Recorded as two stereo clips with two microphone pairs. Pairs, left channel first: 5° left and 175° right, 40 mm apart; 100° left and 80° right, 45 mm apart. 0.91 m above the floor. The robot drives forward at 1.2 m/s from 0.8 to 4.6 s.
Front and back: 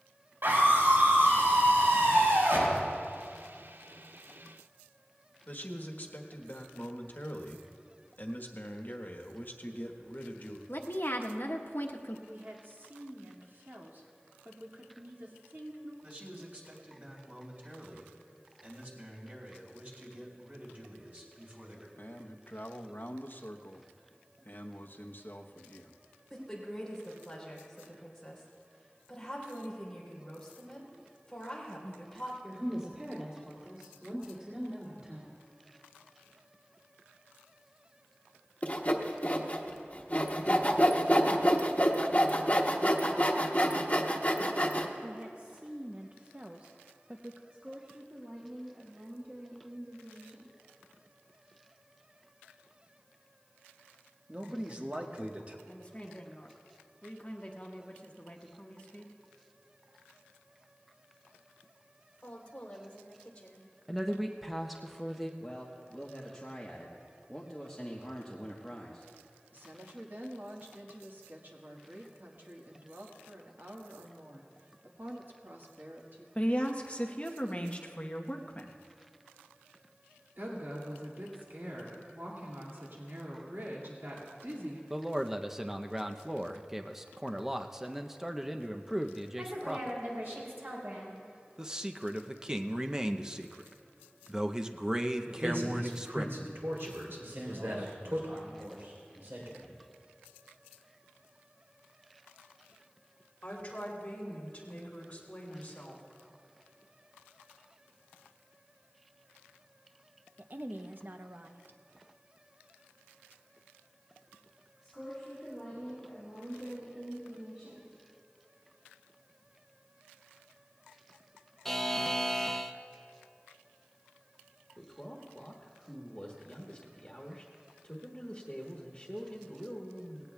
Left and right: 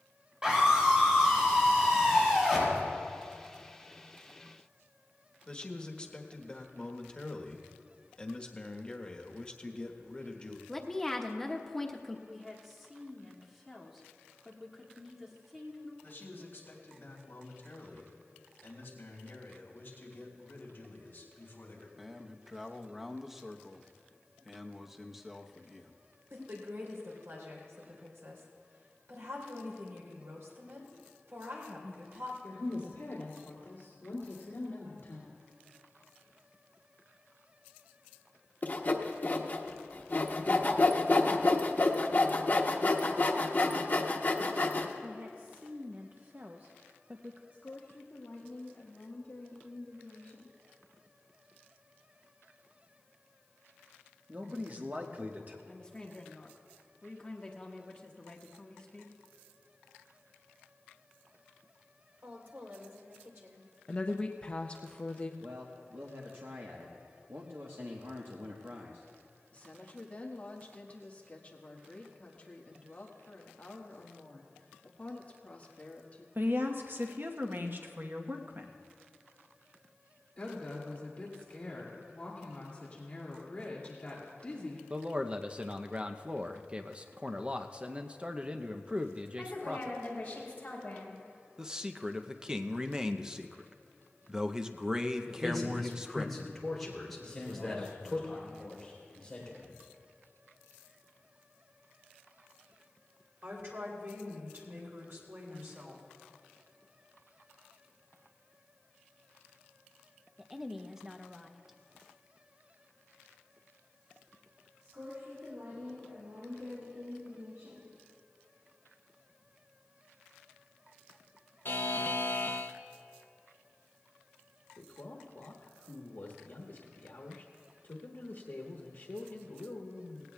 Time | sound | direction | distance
0.4 | a scream | 155° right | 5 m
5.5 | a man speaking | 35° left | 1.2 m
10.7 | a woman speaking | 15° left | 1.0 m
12.3 | a woman speaking | 170° right | 2 m
16.0 | a man speaking | 140° left | 3 m
22.0 | a man speaking | straight ahead | 0.9 m
26.3 | a woman speaking | 75° right | 3.5 m
32.4 | a woman speaking | 120° left | 2.5 m
38.6 | sawing | 55° left | 1.0 m
45.0 | a woman speaking | 125° right | 0.7 m
47.5 | a woman speaking | 140° left | 1.4 m
54.3 | a man speaking | 125° right | 1.2 m
55.7 | a woman speaking | 40° left | 1.0 m
62.2 | a woman speaking | 55° right | 3 m
63.9 | a woman speaking | 100° left | 0.6 m
65.4 | a man speaking | 70° right | 1.1 m
69.5 | a woman speaking | 155° left | 1.5 m
76.3 | a woman speaking | 50° right | 1.0 m
80.4 | a woman speaking | 160° left | 2.5 m
84.9 | a man speaking | 110° right | 0.6 m
89.4 | a woman speaking | 155° left | 4 m
91.6 | a man speaking | 135° right | 0.6 m
95.3 | a man speaking | 175° right | 3 m
97.2 | a man speaking | 165° left | 2.5 m
103.4 | a woman speaking | 50° right | 3 m
110.4 | a woman speaking | 160° right | 0.7 m
114.8 | a woman speaking | 95° right | 5.5 m
121.7 | a buzzer | 85° left | 0.5 m
124.8 | a man speaking | 70° left | 1.2 m